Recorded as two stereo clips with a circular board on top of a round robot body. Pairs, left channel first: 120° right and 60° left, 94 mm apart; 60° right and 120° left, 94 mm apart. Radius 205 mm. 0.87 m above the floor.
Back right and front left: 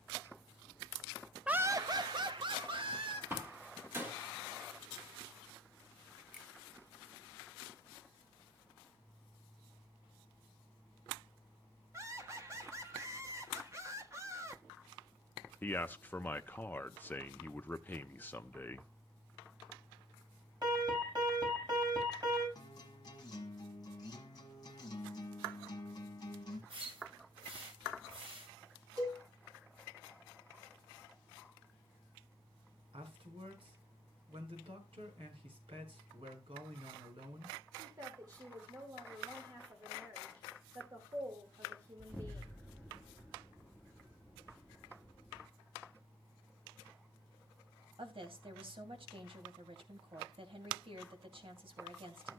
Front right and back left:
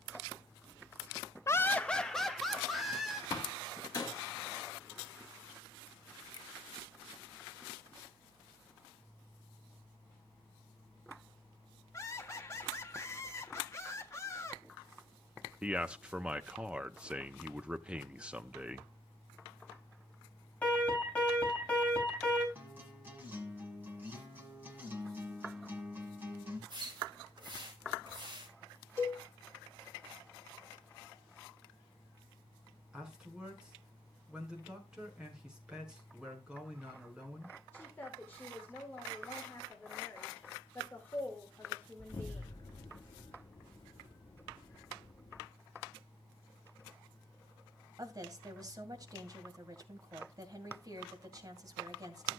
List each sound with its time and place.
1.5 s laughter: 15° right, 0.5 m; by 3.2 s 35° left, 1.9 m
3.3 s a door slam: 10° right, 1.8 m
6.3 s a finger snap: 30° right, 1.8 m
11.9 s laughter: straight ahead, 1.5 m
15.6 s a man speaking: 170° right, 0.7 m
20.6 s an alarm: 15° left, 5.5 m
22.6 s a guitar: 170° right, 1.3 m
26.7 s a splash: 80° left, 6.5 m
29.0 s a cowbell: 5° left, 3 m
32.9 s a man speaking: 40° left, 5 m
37.7 s a woman speaking: 10° left, 2 m
42.0 s an explosion: 20° right, 1.7 m
48.0 s a woman speaking: 70° left, 2.5 m